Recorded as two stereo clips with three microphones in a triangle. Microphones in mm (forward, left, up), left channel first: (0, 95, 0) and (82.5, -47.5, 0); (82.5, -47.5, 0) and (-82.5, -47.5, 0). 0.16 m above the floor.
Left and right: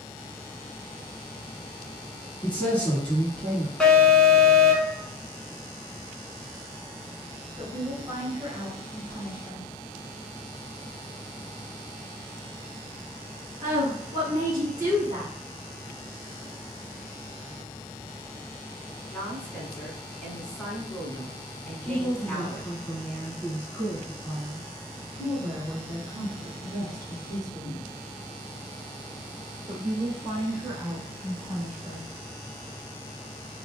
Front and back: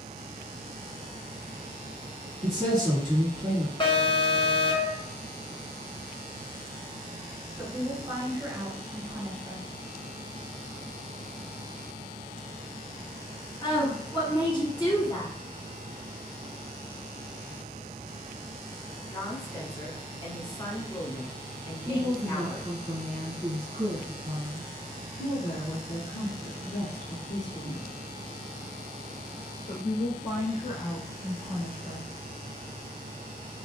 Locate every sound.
2.4 s a man speaking: 165° right, 1.4 m
3.8 s an alarm: 40° left, 1.0 m
7.6 s a woman speaking: 125° right, 1.6 m
13.6 s a woman speaking: 35° right, 1.3 m
19.1 s a woman speaking: 45° left, 1.3 m
21.9 s a woman speaking: 160° right, 1.6 m
25.2 s a woman speaking: 5° right, 1.9 m
29.7 s a woman speaking: 5° left, 1.8 m